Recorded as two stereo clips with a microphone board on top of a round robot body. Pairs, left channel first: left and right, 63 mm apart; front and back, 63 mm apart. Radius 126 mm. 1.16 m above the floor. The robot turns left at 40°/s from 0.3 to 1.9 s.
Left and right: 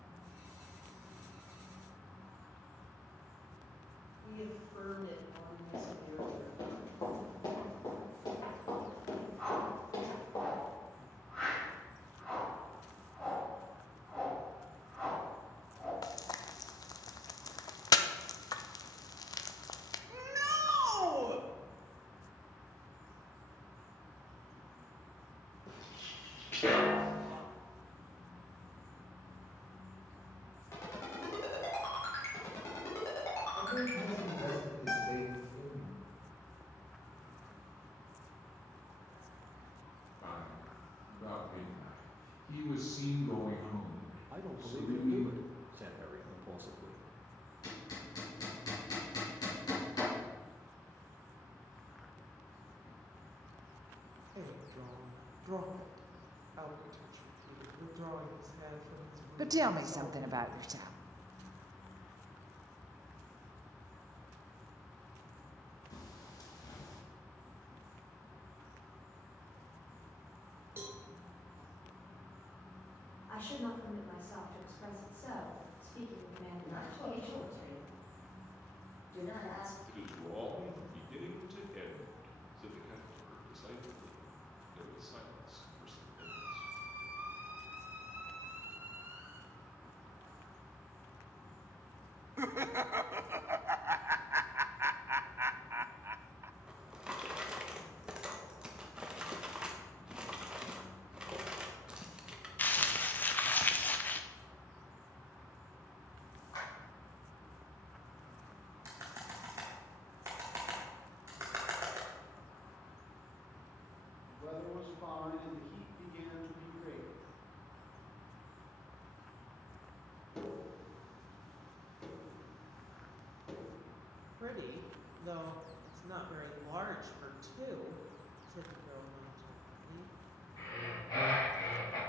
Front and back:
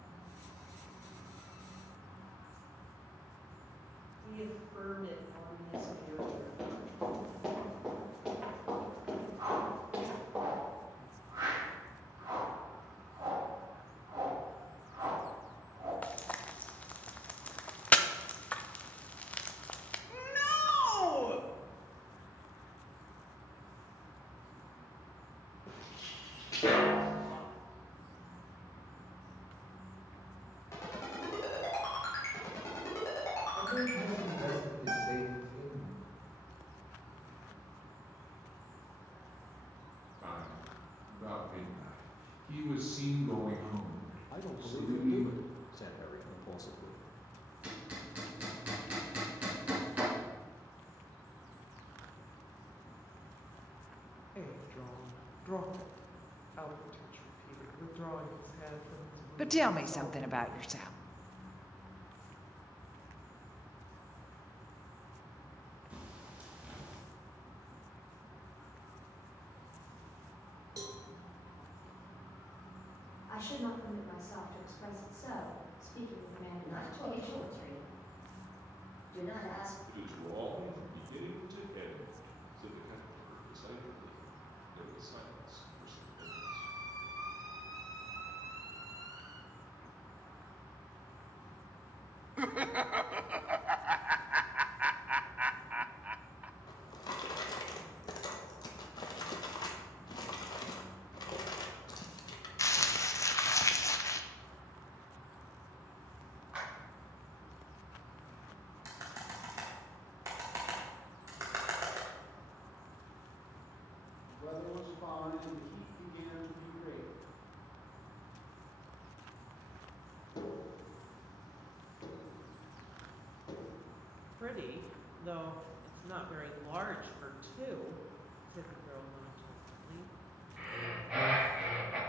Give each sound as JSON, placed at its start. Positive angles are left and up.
{"t": 4.2, "sound": "a woman speaking", "azimuth_deg": 115, "distance_m": 5.0}
{"t": 5.7, "sound": "running footsteps", "azimuth_deg": 90, "distance_m": 5.0}
{"t": 9.4, "sound": "a whoosh", "azimuth_deg": 165, "distance_m": 3.5}
{"t": 16.0, "sound": "frying", "azimuth_deg": 70, "distance_m": 0.5}
{"t": 20.1, "sound": "a shout", "azimuth_deg": -55, "distance_m": 1.2}
{"t": 25.7, "sound": "footsteps", "azimuth_deg": 60, "distance_m": 1.7}
{"t": 30.7, "sound": "a ringtone", "azimuth_deg": 45, "distance_m": 3.0}
{"t": 33.5, "sound": "a man speaking", "azimuth_deg": 120, "distance_m": 5.0}
{"t": 34.9, "sound": "a guitar", "azimuth_deg": 180, "distance_m": 2.0}
{"t": 40.2, "sound": "a man speaking", "azimuth_deg": 120, "distance_m": 2.0}
{"t": 44.3, "sound": "a man speaking", "azimuth_deg": -30, "distance_m": 0.9}
{"t": 47.6, "sound": "hammering", "azimuth_deg": 110, "distance_m": 4.5}
{"t": 54.4, "sound": "a woman speaking", "azimuth_deg": -65, "distance_m": 1.2}
{"t": 59.4, "sound": "a woman speaking", "azimuth_deg": -85, "distance_m": 0.5}
{"t": 65.9, "sound": "a bird", "azimuth_deg": 110, "distance_m": 1.8}
{"t": 70.8, "sound": "a cowbell", "azimuth_deg": -145, "distance_m": 0.8}
{"t": 73.3, "sound": "a woman speaking", "azimuth_deg": 30, "distance_m": 4.5}
{"t": 76.6, "sound": "a woman speaking", "azimuth_deg": 45, "distance_m": 5.0}
{"t": 79.9, "sound": "a man speaking", "azimuth_deg": -175, "distance_m": 2.0}
{"t": 86.2, "sound": "a squeak", "azimuth_deg": -150, "distance_m": 0.8}
{"t": 92.4, "sound": "laughter", "azimuth_deg": -120, "distance_m": 0.5}
{"t": 96.7, "sound": "a drawer", "azimuth_deg": -15, "distance_m": 0.6}
{"t": 102.6, "sound": "crumpling", "azimuth_deg": 30, "distance_m": 0.8}
{"t": 106.5, "sound": "a clap", "azimuth_deg": 105, "distance_m": 3.5}
{"t": 108.8, "sound": "typing on a keyboard", "azimuth_deg": -140, "distance_m": 1.0}
{"t": 114.3, "sound": "a man speaking", "azimuth_deg": 25, "distance_m": 2.0}
{"t": 120.3, "sound": "tapping", "azimuth_deg": 5, "distance_m": 0.6}
{"t": 124.4, "sound": "a woman speaking", "azimuth_deg": -115, "distance_m": 1.1}
{"t": 130.6, "sound": "breathing", "azimuth_deg": 105, "distance_m": 3.5}